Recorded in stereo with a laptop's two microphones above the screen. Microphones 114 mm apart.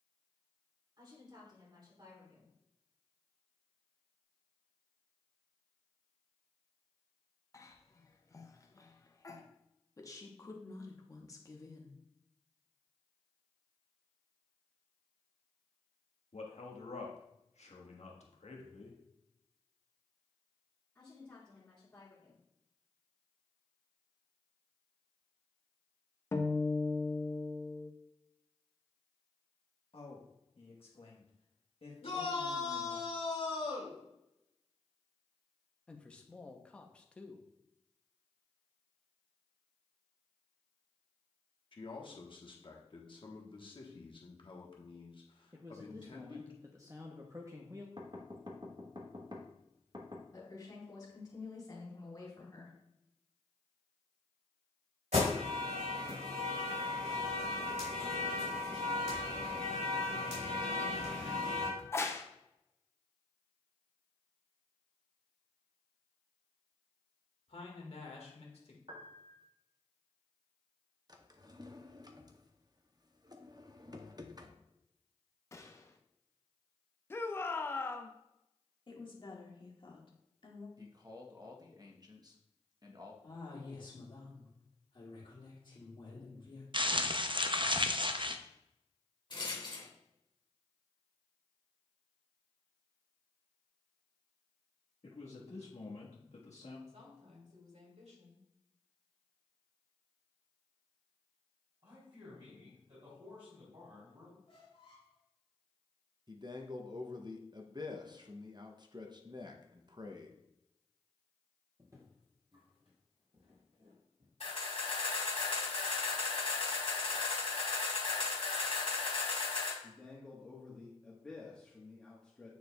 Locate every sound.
1.0 s a woman speaking: 40° right (ahead or behind), 2.5 m
7.5 s a cough: 25° left (ahead or behind), 0.5 m
10.0 s a woman speaking: 30° left (ahead or behind), 0.8 m
16.3 s a man speaking: 75° left (ahead or behind), 1.4 m
20.9 s a woman speaking: 25° left (ahead or behind), 2.0 m
26.3 s a guitar: 25° left (ahead or behind), 0.9 m
29.9 s a man speaking: 55° left (ahead or behind), 1.1 m
32.0 s a shout: 75° left (ahead or behind), 2 m
35.9 s a man speaking: 10° left (ahead or behind), 0.6 m
41.7 s a man speaking: 45° left (ahead or behind), 1.0 m
45.5 s a man speaking: 25° right (ahead or behind), 0.7 m
48.0 s knocking: 40° right (ahead or behind), 1.1 m
50.3 s a woman speaking: 35° left (ahead or behind), 3 m
55.1 s an alarm: 85° right, 3 m
61.8 s a crack: 25° left (ahead or behind), 0.6 m
67.5 s a man speaking: 60° left (ahead or behind), 1.6 m
68.9 s a piano: 45° right (ahead or behind), 0.7 m
71.1 s a drawer: 35° right (ahead or behind), 0.6 m
75.5 s a gunshot: 25° left (ahead or behind), 0.7 m
77.1 s a shout: 20° left (ahead or behind), 0.7 m
78.9 s a woman speaking: 45° left (ahead or behind), 1.6 m
80.8 s a man speaking: 35° right (ahead or behind), 0.9 m
83.2 s a woman speaking: 45° left (ahead or behind), 2 m
86.7 s crumpling: 45° right (ahead or behind), 0.5 m
89.3 s a rattle: 45° left (ahead or behind), 1.2 m
95.0 s a man speaking: 70° left (ahead or behind), 1.4 m
96.9 s a woman speaking: 75° right (ahead or behind), 2 m
101.8 s a man speaking: 50° right (ahead or behind), 3 m
104.5 s a squeak: 50° left (ahead or behind), 2.5 m
106.3 s a man speaking: 40° right (ahead or behind), 0.6 m
111.8 s footsteps: 25° right (ahead or behind), 2 m; by 114.3 s 70° right (ahead or behind), 3.5 m
114.4 s a camera shutter: 85° left, 2.5 m
119.8 s a man speaking: 5° left (ahead or behind), 1.3 m